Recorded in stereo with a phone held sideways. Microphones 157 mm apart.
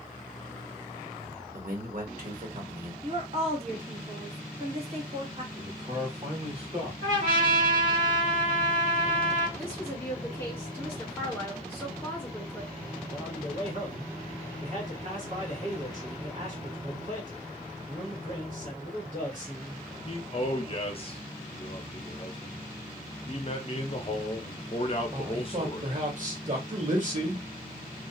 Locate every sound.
1.5 s a man speaking: 60° right (ahead or behind), 1.2 m
3.0 s a woman speaking: 40° right (ahead or behind), 1.0 m
5.5 s a man speaking: 40° right (ahead or behind), 1.1 m
7.0 s a trumpet: 55° right (ahead or behind), 1.8 m
9.6 s a woman speaking: 15° left (ahead or behind), 1.4 m
13.1 s a man speaking: 50° right (ahead or behind), 1.3 m
20.1 s a man speaking: 40° left (ahead or behind), 0.7 m
25.1 s a man speaking: 55° right (ahead or behind), 1.3 m